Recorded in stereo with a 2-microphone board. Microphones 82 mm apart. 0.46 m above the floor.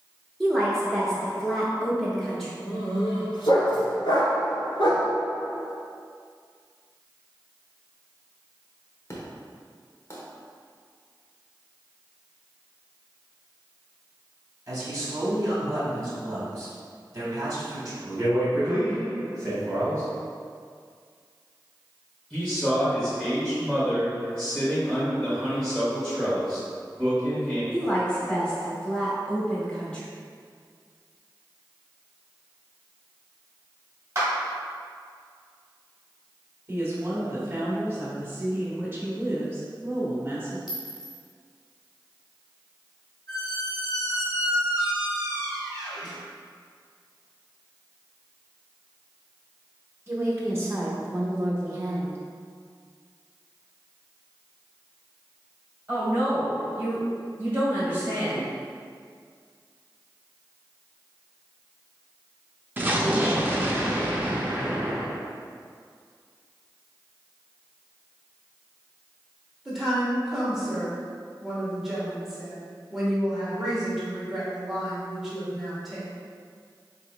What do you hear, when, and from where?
0.4 s a woman speaking: centre (ahead or behind), 0.8 m
2.7 s a dog barking: 80° left, 1.3 m
9.1 s an explosion: 35° left (ahead or behind), 0.9 m
14.7 s a man speaking: 40° right (ahead or behind), 1.2 m
18.1 s a man speaking: 35° right (ahead or behind), 1.6 m
22.3 s a man speaking: 10° left (ahead or behind), 1.9 m
27.7 s a woman speaking: 10° left (ahead or behind), 1.2 m
34.1 s a clap: 35° right (ahead or behind), 1.9 m
36.7 s a woman speaking: 30° right (ahead or behind), 1.1 m
40.7 s a clink: 10° right (ahead or behind), 0.9 m
43.3 s a squeak: 60° left (ahead or behind), 1.5 m
50.1 s a woman speaking: 30° right (ahead or behind), 0.8 m
55.9 s a woman speaking: 25° right (ahead or behind), 1.9 m
62.8 s an explosion: 25° right (ahead or behind), 0.5 m
69.7 s a woman speaking: 5° right (ahead or behind), 1.3 m